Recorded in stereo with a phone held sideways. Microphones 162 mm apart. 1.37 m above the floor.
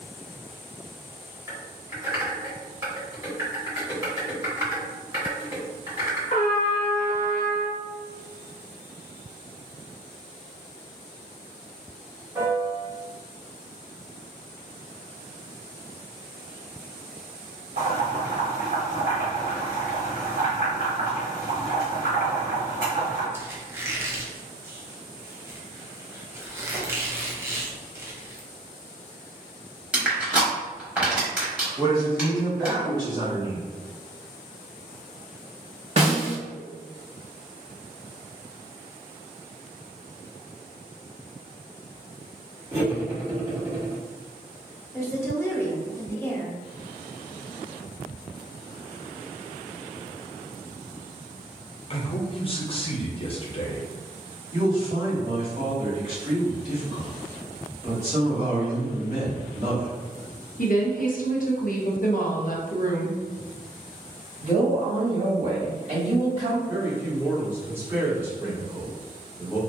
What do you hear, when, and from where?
1.5 s typing on a keyboard: 25° right (ahead or behind), 1.3 m
6.3 s a trumpet: 50° left (ahead or behind), 0.7 m
12.3 s a piano: 15° right (ahead or behind), 1.0 m
17.8 s boiling: 60° right (ahead or behind), 1.2 m
23.3 s a squeak: 15° right (ahead or behind), 0.5 m
29.9 s crushing: 10° right (ahead or behind), 1.1 m
31.8 s a man speaking: 25° right (ahead or behind), 1.2 m
36.0 s a snare drum: 45° right (ahead or behind), 1.3 m
42.7 s cutlery clinking: 25° right (ahead or behind), 1.3 m
44.9 s a woman speaking: 15° left (ahead or behind), 0.6 m
51.9 s a man speaking: 35° left (ahead or behind), 0.5 m
54.5 s a man speaking: 35° right (ahead or behind), 1.1 m
60.6 s a woman speaking: 60° left (ahead or behind), 0.6 m
64.4 s a man speaking: 50° right (ahead or behind), 1.3 m
66.7 s a man speaking: 15° right (ahead or behind), 0.8 m